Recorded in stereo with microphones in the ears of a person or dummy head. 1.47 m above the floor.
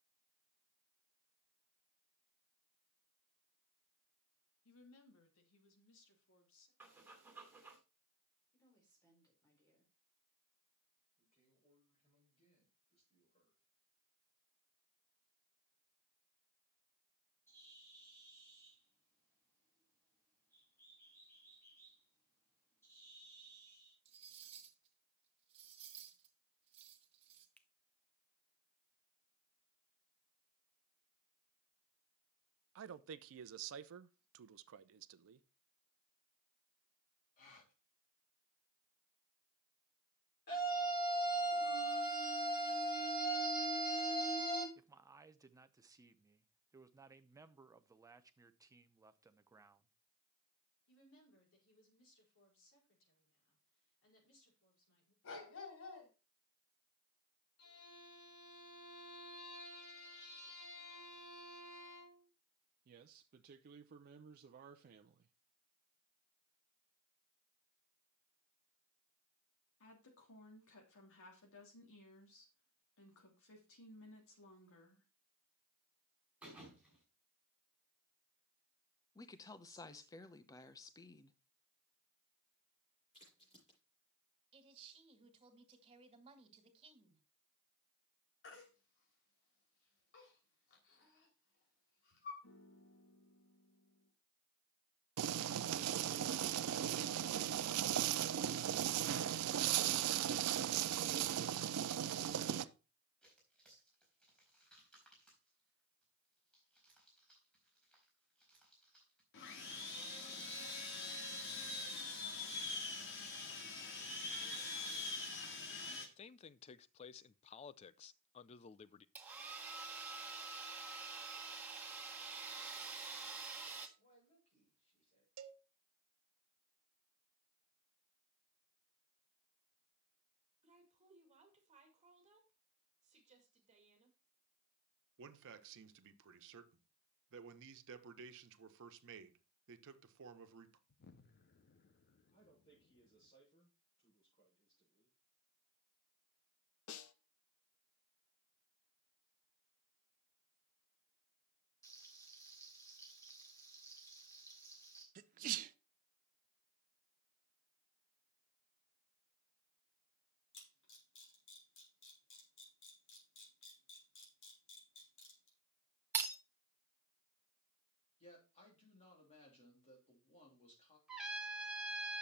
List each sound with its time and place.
4.7 s a woman speaking: 75° left (ahead or behind), 1.9 m; by 6.7 s 65° left (ahead or behind), 3.5 m
6.8 s breathing: 10° right (ahead or behind), 2.5 m
8.5 s a woman speaking: 20° left (ahead or behind), 4.5 m
11.2 s a man speaking: 35° left (ahead or behind), 7 m
17.5 s a bird: 15° left (ahead or behind), 5.5 m
24.1 s cutlery clinking: 35° right (ahead or behind), 1.5 m
27.6 s a finger snap: 10° left (ahead or behind), 0.7 m
32.8 s a man speaking: 70° right (ahead or behind), 0.7 m
37.4 s a gasp: 40° left (ahead or behind), 1.9 m
40.5 s a scream: 50° left (ahead or behind), 6 m
44.8 s a man speaking: 15° right (ahead or behind), 0.7 m
50.9 s a woman speaking: 70° left (ahead or behind), 5 m
55.2 s a dog barking: 60° left (ahead or behind), 2.5 m
57.6 s a violin: 75° left (ahead or behind), 4 m
62.9 s a man speaking: 50° right (ahead or behind), 0.7 m
69.8 s a woman speaking: 75° left (ahead or behind), 3 m
76.4 s a thud: 5° right (ahead or behind), 5 m
79.2 s a woman speaking: 15° left (ahead or behind), 0.8 m
83.1 s a crack: 35° left (ahead or behind), 7.5 m
84.5 s a man speaking: 35° right (ahead or behind), 2.5 m
88.4 s a baby crying: 60° left (ahead or behind), 3 m
92.4 s a piano: 75° left (ahead or behind), 2.5 m
95.2 s boiling: 85° right, 0.7 m
103.2 s tearing paper: 5° left (ahead or behind), 4.5 m
109.3 s sawing: 60° left (ahead or behind), 1.6 m
116.2 s a man speaking: 30° left (ahead or behind), 0.5 m
119.2 s a hair dryer: 10° right (ahead or behind), 1.6 m
124.0 s a man speaking: 40° left (ahead or behind), 6 m
125.4 s a cowbell: 70° right (ahead or behind), 1.0 m
130.6 s a woman speaking: 30° right (ahead or behind), 2.5 m
135.2 s a man speaking: 70° right (ahead or behind), 1.3 m
140.9 s an explosion: 55° left (ahead or behind), 0.8 m
142.3 s a man speaking: 30° left (ahead or behind), 6.5 m
146.9 s a snare drum: 75° left (ahead or behind), 0.9 m
151.8 s frying: 20° left (ahead or behind), 1.7 m
155.2 s a sneeze: 45° right (ahead or behind), 0.7 m
160.5 s a camera shutter: 70° left (ahead or behind), 4 m
166.1 s breaking glass: 15° right (ahead or behind), 1.1 m
168.2 s a man speaking: 40° left (ahead or behind), 3.5 m
171.1 s a trumpet: 5° right (ahead or behind), 1.9 m